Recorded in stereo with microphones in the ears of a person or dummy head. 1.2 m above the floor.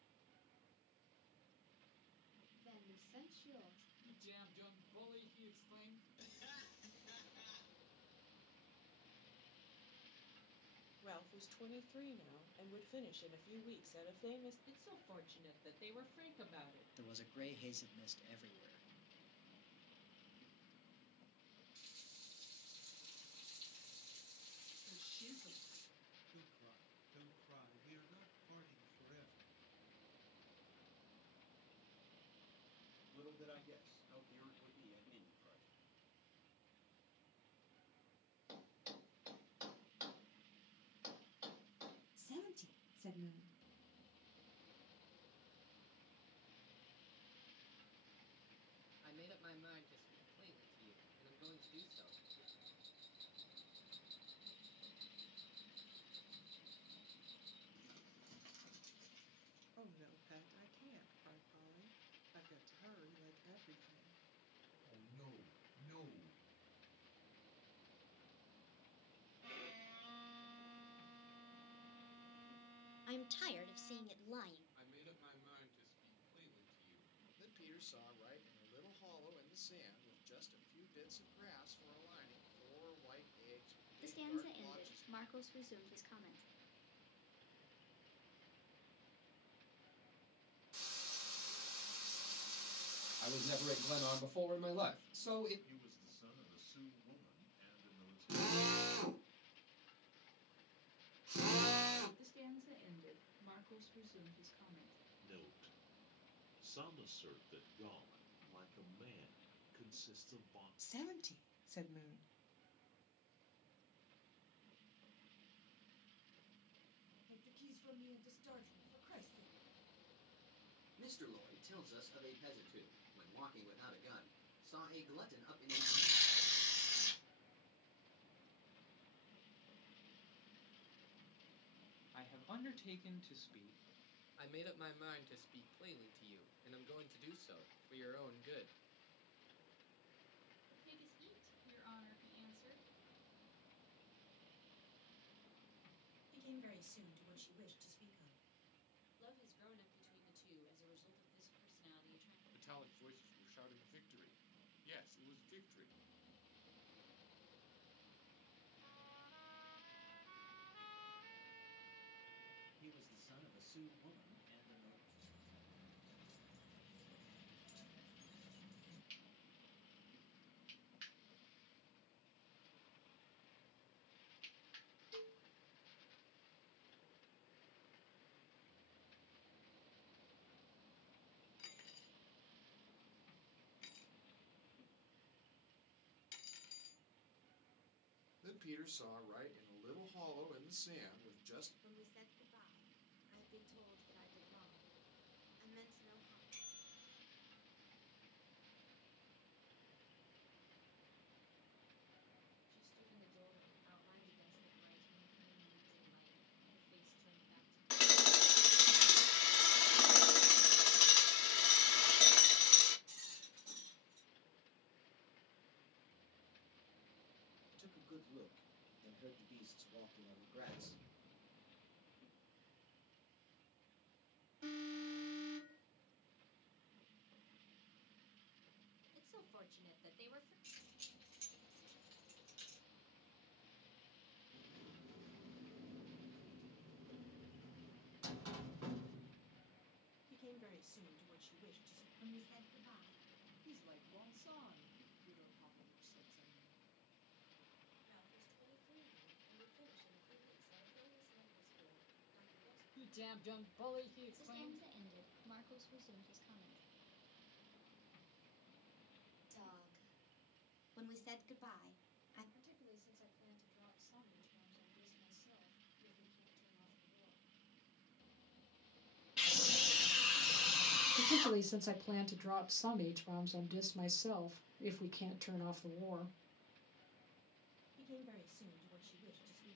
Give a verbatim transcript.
Then listen, shield. Jam John Bully, he exclaimed. Ralph was twenty-three now, and would finish in a few weeks at a famous... It's so fortunate that they were frank about it. There was a gray haze of mist everywhere. A shizzle. Don't cry, don't cry. We are not parting forever. Little did I guess how dear it would be at Mini Project. Seventy, said Moon. I made up my mind to speak plainly to you, and I'm going to do so. Oh no, Pet, I can't, cried Polly. I've got to hurry like everything. Oh no, no. I'm tired of seeing it lying. I made up my mind to speak plainly to you. Then Peter saw right in a little hollow in the sand with just a few bits of grass for a lining, four white eggs with big dark blotches. The stanza ended. Marcos resumed his comment. I was never at Glenarm before in my life, so it... He was the son of a Sioux woman and a military... The stanza ended. Marcos resumed his comment. Note. Some assert that God, like a man, consists of body... Seventy, said Moon. Take the keys from me and discharge me, for Christ's sake. Mister Lloyd tells us of a peasant who, when walking without a gun, saw a glutton up in a... I have undertaken to speak. I made up my mind to speak plainly to you, and I'm going to do so, for your own good. The pig is eat, your honor, he answered. He came very soon to what she wished to speak of. Love has grown up between the two as a result of this personality attracting. Metallic voices were shouting victory. Yes, it was victory. He was the son of a Sioux woman and a military. Then Peter saw right in a little hollow in the sand with just... When we said goodbye, I have been told that I did wrong. I meant no harm. She stood in the doorway, outlined against the bright incoming midday light, her face turned back to... He took a good look, then heard the beasts walking on the grass. It's so fortunate that they were... Fr He came very soon to what she wished to... When we said goodbye. He's like Wong-san, Fyodor Pavlovich said suddenly. Ralph was twenty-three now, and would finish in a few weeks at a famous medical school. Doctor Getz... You damned young bully, he exclaimed. The stanza ended. Marcos resumed his comment. Dog. When we said goodbye, I... Particularly since I plan to drop some H-bombs on just myself, if we can't turn off the war. Particularly since I plan to drop some H-bombs on just myself, if we can't turn off the war. He came very soon to what she wished to speak.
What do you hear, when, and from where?
2.5 s a woman speaking: 65° right (ahead or behind), 0.8 m
4.0 s a man speaking: 85° right, 2.5 m
6.2 s laughter: 30° left (ahead or behind), 1.1 m
11.0 s a woman speaking: 15° left (ahead or behind), 0.6 m
14.7 s a woman speaking: 15° right (ahead or behind), 0.7 m
17.0 s a man speaking: 35° left (ahead or behind), 0.6 m
21.8 s a running tap: 70° right (ahead or behind), 2 m
24.9 s a woman speaking: 5° right (ahead or behind), 1.1 m
26.3 s a man speaking: 50° right (ahead or behind), 1.0 m
33.1 s a man speaking: 25° right (ahead or behind), 0.8 m
38.5 s a thud: 15° right (ahead or behind), 1.6 m
42.2 s a woman speaking: 60° right (ahead or behind), 1.4 m
49.0 s a man speaking: 85° right, 1.9 m
51.4 s a bell: 55° right (ahead or behind), 2 m
57.8 s crumpling: 70° right (ahead or behind), 1.3 m
59.8 s a woman speaking: 55° right (ahead or behind), 0.5 m
64.8 s a man speaking: 50° right (ahead or behind), 2 m
69.4 s a violin: 55° right (ahead or behind), 0.8 m
73.1 s a woman speaking: 40° left (ahead or behind), 0.5 m
74.7 s a man speaking: 65° right (ahead or behind), 1.7 m
77.4 s a man speaking: 40° left (ahead or behind), 0.8 m
84.0 s a woman speaking: 50° left (ahead or behind), 0.6 m
90.7 s frying: 75° right (ahead or behind), 1.8 m
93.2 s a man speaking: 50° right (ahead or behind), 2.5 m
95.7 s a man speaking: 75° right (ahead or behind), 1.4 m
98.3 s a drill: 85° right, 1.0 m
102.2 s a woman speaking: 75° right (ahead or behind), 2 m
105.2 s a man speaking: 40° right (ahead or behind), 0.5 m
110.8 s a woman speaking: 15° left (ahead or behind), 0.6 m
117.3 s a woman speaking: 75° right (ahead or behind), 1.4 m
121.0 s a man speaking: 70° right (ahead or behind), 1.3 m
125.7 s tearing paper: 15° right (ahead or behind), 1.5 m
132.1 s a man speaking: 35° left (ahead or behind), 0.7 m
134.4 s a man speaking: 45° left (ahead or behind), 0.7 m
140.7 s a woman speaking: 75° right (ahead or behind), 2 m
146.3 s a woman speaking: 65° right (ahead or behind), 3 m
149.2 s a woman speaking: 40° left (ahead or behind), 0.9 m
152.5 s a man speaking: 50° left (ahead or behind), 0.8 m
158.8 s a trumpet: 60° right (ahead or behind), 0.7 m
162.8 s a man speaking: 75° right (ahead or behind), 1.9 m
165.1 s keys jangling: centre (ahead or behind), 1.4 m
169.1 s cutlery clinking: 70° right (ahead or behind), 1.5 m
175.1 s a cowbell: 30° right (ahead or behind), 2 m
181.6 s cutlery clinking: 65° left (ahead or behind), 0.8 m
188.4 s a man speaking: 75° right (ahead or behind), 1.2 m
191.8 s a woman speaking: 55° right (ahead or behind), 0.7 m
196.5 s a bell: 70° right (ahead or behind), 1.1 m
202.7 s a woman speaking: 65° right (ahead or behind), 1.1 m
207.9 s hammering: 70° left (ahead or behind), 0.6 m
213.1 s a rattle: 80° right, 2 m
217.7 s a man speaking: 30° right (ahead or behind), 1.5 m
220.5 s a whoosh: 45° right (ahead or behind), 0.8 m
224.6 s an alarm: 70° right (ahead or behind), 3 m
229.2 s a woman speaking: 80° right, 0.8 m
230.6 s keys jangling: 80° right, 1.8 m
234.5 s a sliding door: 75° right (ahead or behind), 1.6 m
240.3 s a woman speaking: 5° right (ahead or behind), 0.7 m
242.2 s a woman speaking: 75° right (ahead or behind), 2.0 m
243.7 s a woman speaking: 50° right (ahead or behind), 0.6 m
248.1 s a woman speaking: 70° right (ahead or behind), 2.5 m
252.9 s a man speaking: 60° left (ahead or behind), 0.8 m
254.4 s a woman speaking: 25° right (ahead or behind), 0.7 m
259.5 s a woman speaking: 70° right (ahead or behind), 2 m
261.0 s a woman speaking: 15° left (ahead or behind), 0.7 m
262.5 s a woman speaking: 60° right (ahead or behind), 1.8 m
269.4 s a scream: centre (ahead or behind), 0.7 m
271.2 s a woman speaking: 15° right (ahead or behind), 1.2 m
278.0 s a woman speaking: 15° right (ahead or behind), 0.8 m